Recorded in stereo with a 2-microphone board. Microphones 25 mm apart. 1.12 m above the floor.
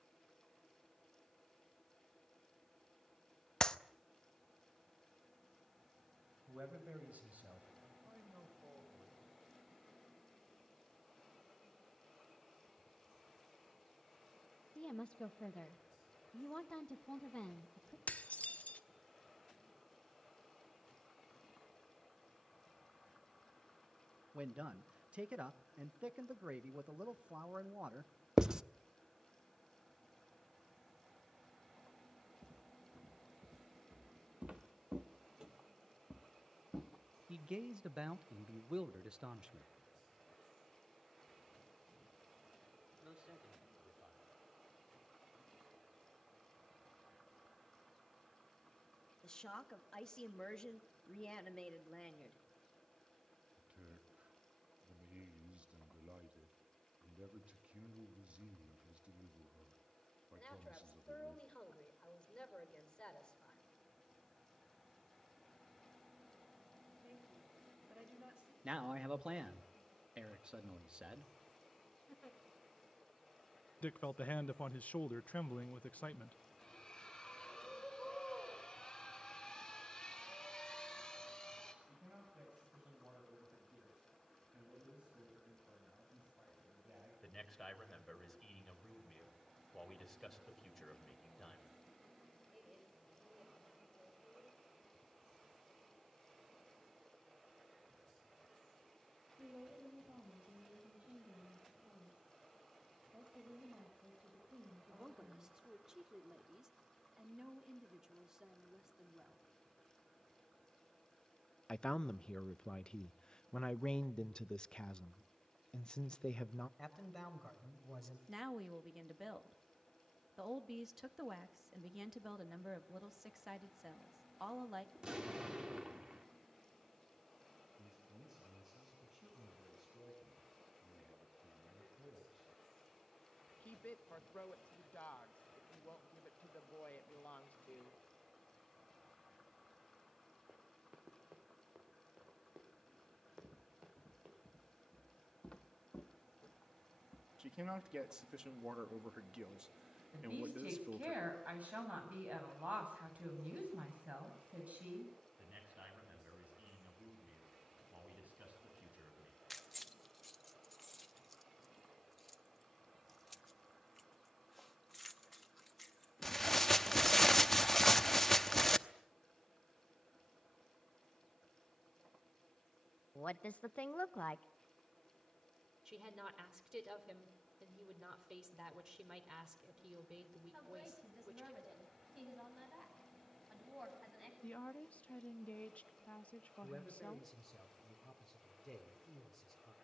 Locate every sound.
3.6 s a clap: 35° left (ahead or behind), 0.8 m
6.5 s a man speaking: 85° right, 6 m
7.8 s a man speaking: 75° right (ahead or behind), 5 m
14.8 s a woman speaking: 30° left (ahead or behind), 1.3 m
18.1 s dishes clattering: 75° left (ahead or behind), 1.1 m
24.3 s a man speaking: 50° right (ahead or behind), 1.2 m
28.4 s writing: 30° right (ahead or behind), 0.5 m
32.4 s footsteps: 55° right (ahead or behind), 3.5 m; by 37.0 s 5° right (ahead or behind), 2.5 m
37.3 s a man speaking: 30° right (ahead or behind), 0.9 m
43.0 s a man speaking: 35° right (ahead or behind), 3 m
49.2 s a woman speaking: 30° left (ahead or behind), 2.5 m
53.6 s a man speaking: 55° right (ahead or behind), 2.5 m
60.4 s a man speaking: 40° left (ahead or behind), 4.5 m
67.0 s a woman speaking: 50° right (ahead or behind), 6 m
68.6 s a man speaking: 35° right (ahead or behind), 1.9 m
72.1 s a giggle: 10° left (ahead or behind), 3.5 m
73.8 s a man speaking: 80° left, 0.5 m
76.6 s a splash: 30° left (ahead or behind), 7 m
81.8 s a man speaking: 50° right (ahead or behind), 7.5 m
87.2 s a man speaking: 10° left (ahead or behind), 5 m
92.5 s a woman speaking: 10° right (ahead or behind), 5.5 m
99.4 s a woman speaking: 50° right (ahead or behind), 5.5 m
104.9 s a woman speaking: 20° right (ahead or behind), 2.5 m
111.7 s a man speaking: 35° left (ahead or behind), 0.7 m
116.8 s a man speaking: 10° left (ahead or behind), 5 m
118.3 s a woman speaking: 10° right (ahead or behind), 1.9 m
125.0 s an explosion: 40° right (ahead or behind), 3 m
127.8 s a man speaking: 10° right (ahead or behind), 6 m
133.6 s a woman speaking: 80° left, 1.4 m
140.5 s running footsteps: 50° right (ahead or behind), 3.5 m
143.4 s footsteps: 25° left (ahead or behind), 1.3 m; by 147.3 s 45° left (ahead or behind), 2.5 m
147.4 s a man speaking: 35° right (ahead or behind), 1.7 m
150.1 s a woman speaking: 70° right (ahead or behind), 8.5 m
155.4 s a man speaking: 80° right, 8.5 m
159.5 s keys jangling: 5° left (ahead or behind), 1.3 m
166.2 s tearing paper: 10° left (ahead or behind), 0.9 m
173.2 s a woman speaking: 65° left (ahead or behind), 0.8 m
175.8 s a woman speaking: 30° right (ahead or behind), 3.5 m
180.5 s a woman speaking: 10° right (ahead or behind), 9 m
184.4 s a woman speaking: 70° left (ahead or behind), 1.6 m
186.6 s a man speaking: 10° left (ahead or behind), 3.5 m